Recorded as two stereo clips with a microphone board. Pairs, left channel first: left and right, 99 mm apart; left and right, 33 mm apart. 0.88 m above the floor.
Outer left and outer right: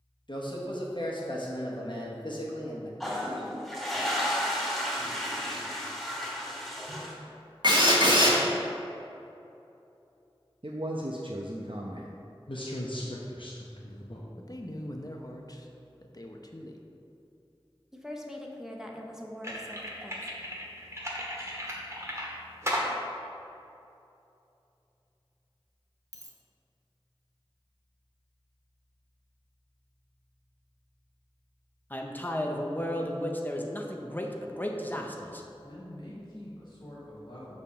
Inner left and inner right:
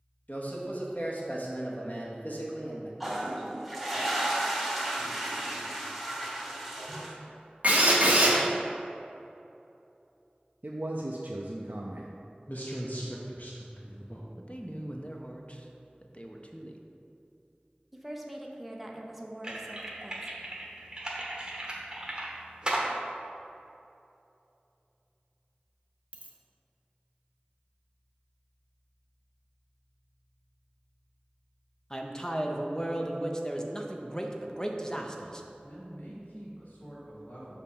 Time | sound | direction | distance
0.3 | a man speaking | 55° left (ahead or behind) | 1.2 m
3.0 | a toilet flushing | centre (ahead or behind) | 2.5 m
7.6 | a drill | 50° right (ahead or behind) | 1.3 m
10.6 | a man speaking | 60° right (ahead or behind) | 0.5 m
12.5 | a man speaking | 60° left (ahead or behind) | 0.7 m
14.4 | a man speaking | 40° left (ahead or behind) | 0.6 m
17.9 | a woman speaking | 5° right (ahead or behind) | 0.7 m
19.4 | typing on a keyboard | 30° right (ahead or behind) | 1.0 m
26.1 | a dropped coin | 40° right (ahead or behind) | 0.6 m
31.9 | a man speaking | 20° left (ahead or behind) | 0.6 m
35.6 | a man speaking | 50° left (ahead or behind) | 2 m